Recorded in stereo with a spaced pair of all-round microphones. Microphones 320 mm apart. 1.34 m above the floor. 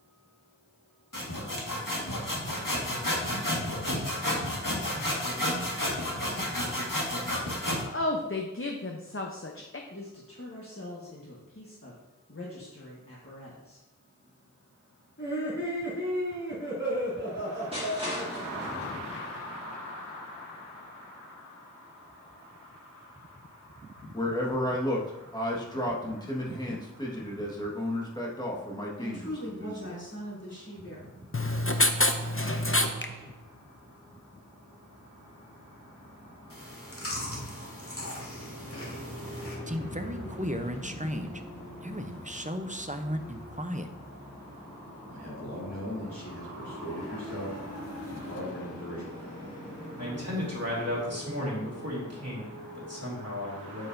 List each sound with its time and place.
1.1 s sawing: 75° left (ahead or behind), 1.8 m
7.9 s a woman speaking: 40° left (ahead or behind), 0.7 m
9.9 s a man speaking: 45° left (ahead or behind), 1.4 m
15.2 s laughter: 55° left (ahead or behind), 3 m
17.7 s crushing: 20° right (ahead or behind), 2.5 m
24.1 s a man speaking: 15° left (ahead or behind), 1.6 m
29.0 s a woman speaking: 50° left (ahead or behind), 3 m
31.3 s writing: 40° left (ahead or behind), 0.5 m
33.0 s a finger snap: 35° left (ahead or behind), 0.5 m
36.5 s chewing: 45° left (ahead or behind), 1.8 m
39.7 s a man speaking: 25° right (ahead or behind), 0.6 m
45.1 s a man speaking: 60° left (ahead or behind), 3.5 m
50.0 s a man speaking: 50° right (ahead or behind), 2.5 m